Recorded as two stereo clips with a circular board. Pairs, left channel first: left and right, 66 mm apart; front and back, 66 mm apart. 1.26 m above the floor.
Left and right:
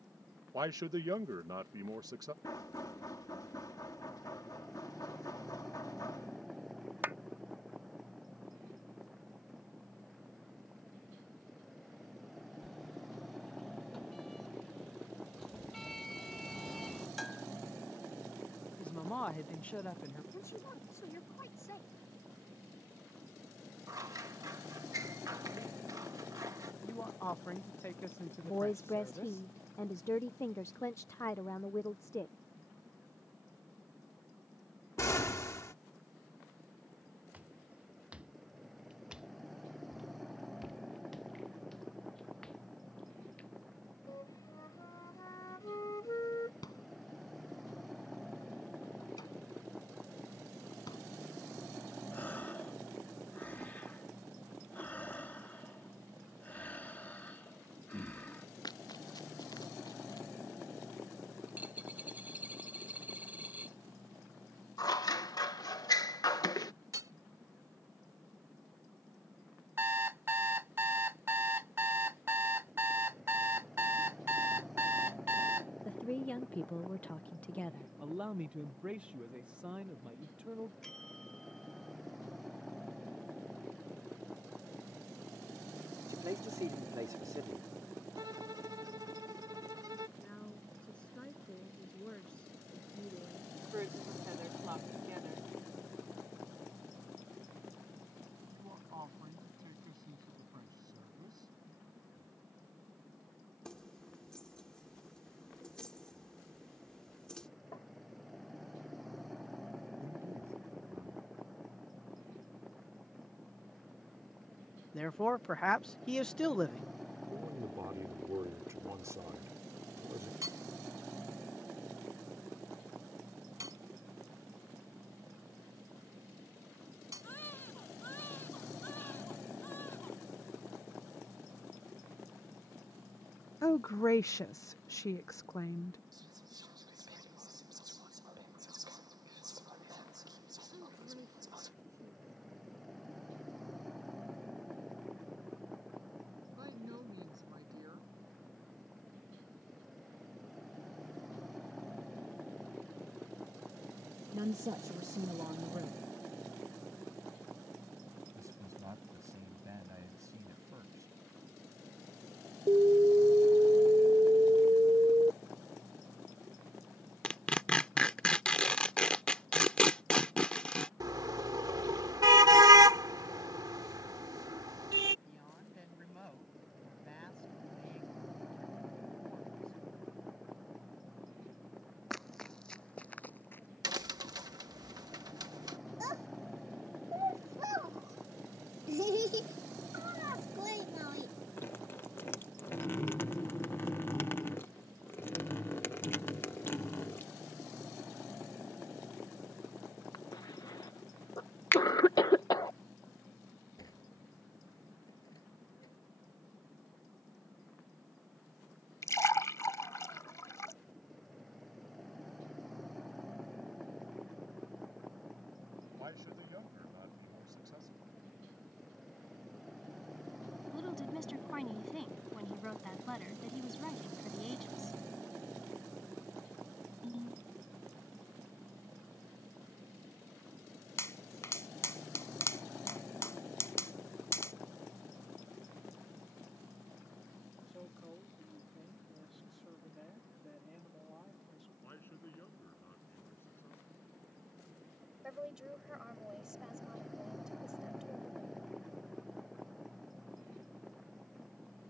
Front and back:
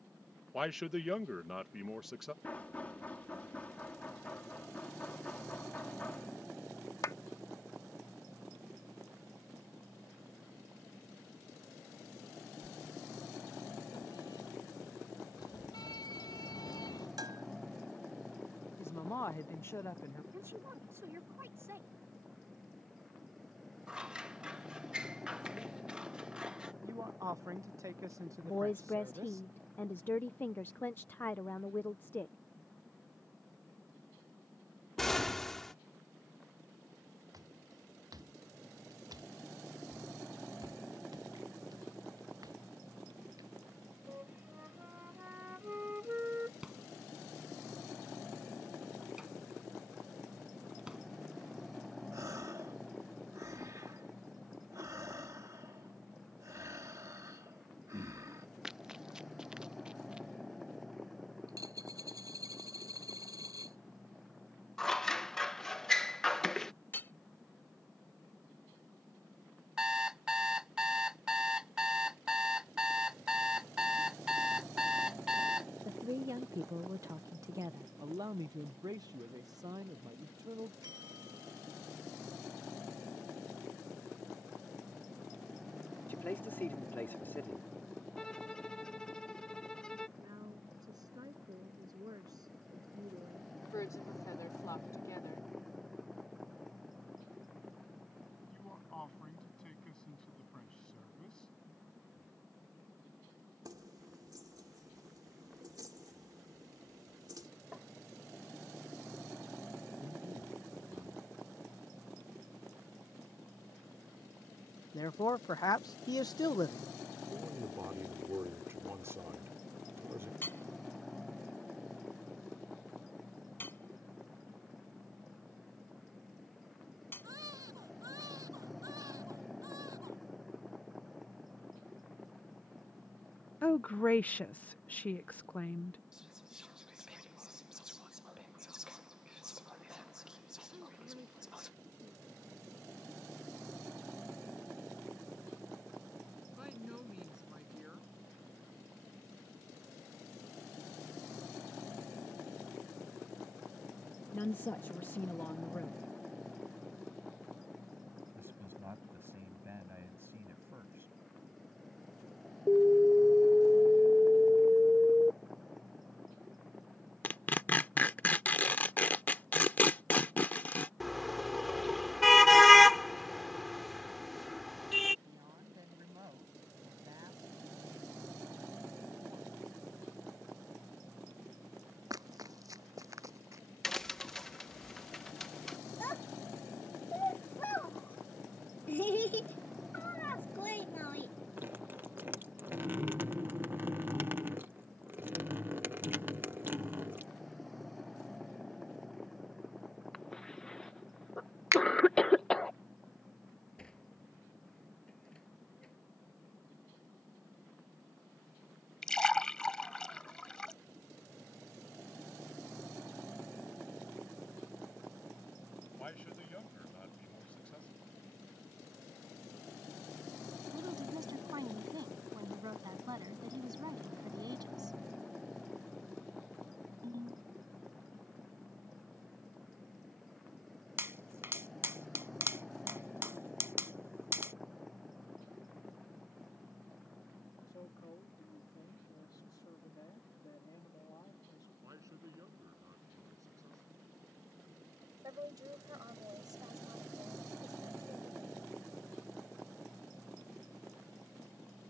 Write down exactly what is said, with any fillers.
Why should the younger not be more successful? His mama had been shut up in her... And she's not, so you're quite safe. You are offering to take us into the boy's breast heaved, and his dirty fingers clenched tight around the whittled stick. People were talking together. Allow me to embrace you as a sign of my eternal... She placed a seat in the place for sitting. Now, to stifle is worse than mutilate. Birds of a feather flock together. You are offering to take us into the French service? Therefore, perhaps, he is still living. Pulling the body of the warrior to one side, Tarzan... "Oh, gracious!" she exclaimed. By no means, my dear. None such were seen along the road. This was not the same band I had seen at first. Beyond and remote were vast mosaics of different forms. Oh, that's great, Molly. Why should the younger not be more successful? Little did Mister Quiney think, when he wrote that letter, that he was writing for the ages. So cold, do you think, asks Servadac, that animal life must... Why should the younger not be more successful? Beverly drew her arm away spasmodically and took a step toward the window.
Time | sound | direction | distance
0.5 | a man speaking | 95° right | ?
2.4 | knocking | 65° left | ?
7.0 | a clap | 30° right | ?
12.6 | a sliding door | 5° left | ?
17.2 | dishes clattering | straight behind | ?
18.8 | a woman speaking | 25° left | ?
20.3 | a woman speaking | 130° left | ?
23.9 | scissors | 105° right | ?
26.8 | a man speaking | 145° left | ?
28.4 | a woman speaking | 55° left | ?
35.0 | an explosion | 85° left | ?
37.3 | footsteps | 155° right | ?
44.1 | a flute | 115° left | ?
46.6 | a rattle | 100° left | ?
52.1 | a gasp | 150° left | ?
58.6 | running footsteps | 100° left | ?
61.5 | a dropped coin | 155° right | ?
64.8 | scissors | 85° left | ?
66.9 | hammering | 60° right | ?
69.8 | an alarm clock | 110° right | ?
75.8 | a woman speaking | 155° left | ?
78.0 | a man speaking | 160° right | ?
80.8 | a bell | 175° left | ?
86.1 | a man speaking | 60° right | ?
88.2 | a violin | 80° right | ?
90.2 | a woman speaking | 165° left | ?
93.7 | a woman speaking | 35° right | ?
98.5 | a man speaking | 80° right | ?
103.7 | keys jangling | 170° left | ?
107.7 | tapping | 100° left | ?
110.0 | a man speaking | 135° right | ?
114.9 | a man speaking | 10° left | ?
117.3 | a man speaking | 130° right | ?
120.4 | hammering | 55° right | ?
127.2 | a baby crying | 150° left | ?
133.6 | a woman speaking | 65° left | ?
136.1 | whispering | 100° right | ?
140.7 | a woman speaking | 125° right | ?
146.6 | a woman speaking | 100° right | ?
154.3 | a woman speaking | 55° right | ?
158.3 | a man speaking | 125° right | ?
162.7 | an alarm | 95° right | ?
167.2 | tearing paper | 35° left | ?
171.0 | a car horn | 90° right | ?
175.2 | a woman speaking | 170° left | ?
182.1 | running footsteps | straight behind | ?
183.8 | a crack | 85° right | ?
186.0 | a child speaking | 60° right | ?
191.6 | dripping | 135° left | ?
200.1 | a cough | 80° left | ?
201.7 | a finger snap | 145° left | ?
203.8 | a sliding door | 75° left | ?
209.0 | a splash | 75° left | ?
216.0 | a man speaking | 70° right | ?
220.7 | a woman speaking | 175° left | ?
227.0 | a ringtone | 165° right | ?
231.0 | a pop | 130° left | ?
237.7 | a man speaking | straight ahead | ?
241.8 | a man speaking | 145° left | ?
245.2 | a woman speaking | 170° right | ?